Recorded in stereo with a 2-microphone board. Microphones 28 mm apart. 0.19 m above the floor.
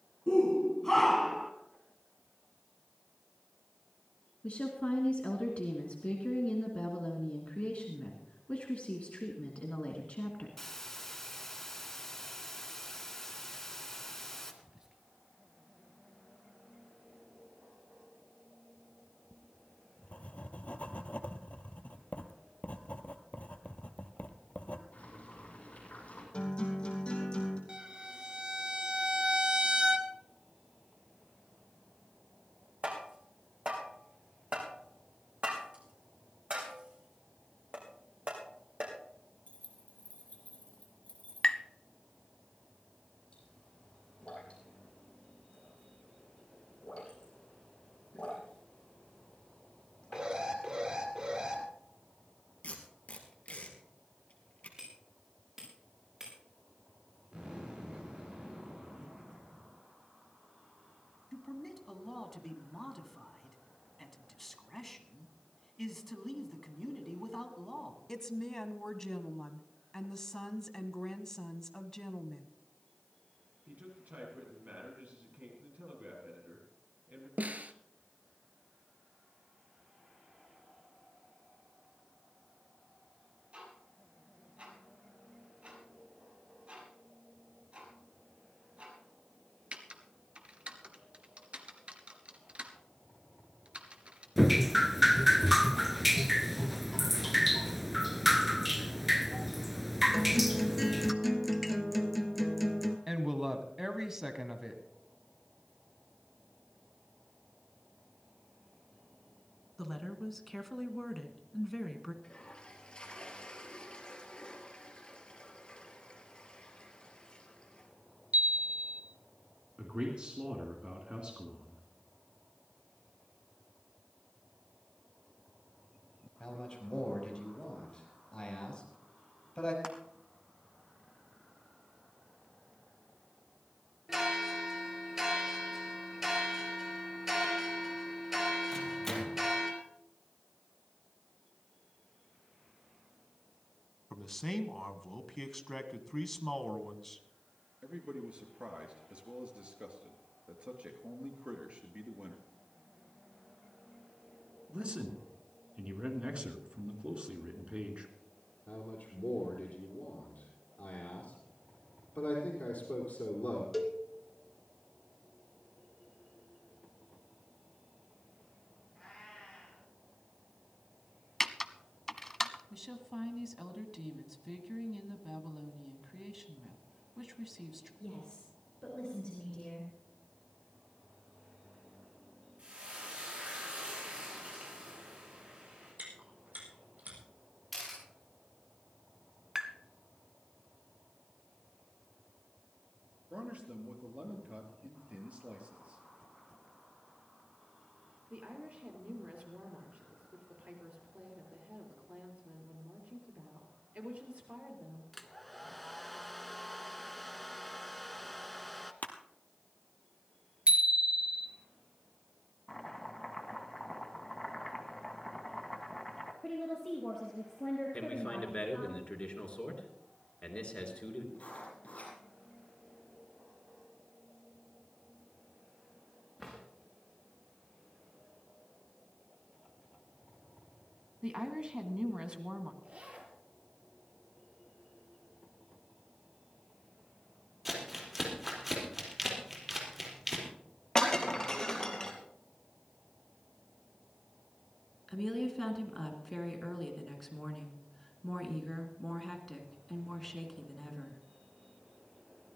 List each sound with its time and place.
0.3 s a shout: 35° left (ahead or behind), 1.7 m; by 1.5 s 25° right (ahead or behind), 1.1 m
4.4 s a woman speaking: 50° left (ahead or behind), 2 m
10.6 s a hiss: 15° left (ahead or behind), 2.5 m
14.6 s whispering: 20° right (ahead or behind), 1.1 m
19.3 s writing: 55° left (ahead or behind), 1.1 m
24.9 s boiling: 55° left (ahead or behind), 6 m
26.3 s a guitar: 35° left (ahead or behind), 3.5 m
27.7 s a violin: 35° right (ahead or behind), 1.1 m
32.8 s tapping: 50° right (ahead or behind), 4 m
39.5 s keys jangling: 55° left (ahead or behind), 2.5 m
41.4 s tapping: 30° left (ahead or behind), 0.7 m
43.3 s a pop: 35° left (ahead or behind), 8 m
50.1 s an alarm: 30° right (ahead or behind), 5.5 m
52.6 s tape being pulled: 60° left (ahead or behind), 3 m
54.8 s hammering: 20° right (ahead or behind), 7 m
57.3 s an explosion: 40° right (ahead or behind), 9 m
61.3 s a man speaking: 5° left (ahead or behind), 1.7 m
68.1 s a woman speaking: 20° left (ahead or behind), 1.1 m
73.7 s a man speaking: 75° right (ahead or behind), 7 m
77.4 s a snare drum: 75° right (ahead or behind), 0.8 m
83.5 s ticking: 50° right (ahead or behind), 6 m
89.7 s typing on a keyboard: 45° right (ahead or behind), 1.4 m
94.4 s dripping: 5° right (ahead or behind), 0.7 m
100.1 s a guitar: centre (ahead or behind), 1.1 m
103.1 s a woman speaking: 15° right (ahead or behind), 1.0 m
109.8 s a woman speaking: 5° left (ahead or behind), 1.6 m
112.2 s a toilet flushing: 35° left (ahead or behind), 2.5 m
118.3 s a chime: 70° right (ahead or behind), 1.0 m
119.8 s a man speaking: 40° right (ahead or behind), 2 m
126.4 s a man speaking: 30° left (ahead or behind), 5.5 m
129.8 s crushing: 30° right (ahead or behind), 1.5 m
134.1 s a bell: 15° right (ahead or behind), 4 m
138.7 s a microwave: 10° left (ahead or behind), 3.5 m
144.1 s a man speaking: 10° left (ahead or behind), 1.2 m
147.8 s a man speaking: 45° right (ahead or behind), 3 m
154.7 s a man speaking: 45° right (ahead or behind), 2.5 m
158.7 s a man speaking: 75° left (ahead or behind), 4.5 m
163.7 s a cowbell: 5° left (ahead or behind), 1.5 m
168.9 s a cat meowing: 10° left (ahead or behind), 9 m
171.4 s typing on a keyboard: 15° left (ahead or behind), 0.6 m
172.7 s a woman speaking: 10° right (ahead or behind), 1.5 m
178.0 s a woman speaking: 30° left (ahead or behind), 3.5 m
182.6 s frying: 55° right (ahead or behind), 6 m
186.0 s chewing: 80° right, 6.5 m
187.7 s a camera shutter: centre (ahead or behind), 8.5 m
189.6 s tapping: 20° right (ahead or behind), 1.0 m
193.3 s a man speaking: 55° right (ahead or behind), 3 m
198.3 s a woman speaking: 55° right (ahead or behind), 4 m
205.1 s a hair dryer: centre (ahead or behind), 1.0 m
209.0 s crushing: 75° left (ahead or behind), 1.3 m
210.7 s a bicycle bell: 40° right (ahead or behind), 2.5 m
212.7 s chopping: 10° left (ahead or behind), 1.5 m
216.4 s a woman speaking: 10° left (ahead or behind), 3 m
217.9 s a man speaking: 45° left (ahead or behind), 3 m
221.3 s writing: 50° left (ahead or behind), 7.5 m
226.4 s a drawer: 5° right (ahead or behind), 5.5 m
231.2 s a woman speaking: 35° right (ahead or behind), 1.6 m
232.8 s a zipper: 55° right (ahead or behind), 3.5 m
237.7 s crumpling: 10° right (ahead or behind), 4.5 m
240.9 s breaking glass: 20° left (ahead or behind), 3 m
245.1 s a woman speaking: 5° left (ahead or behind), 2 m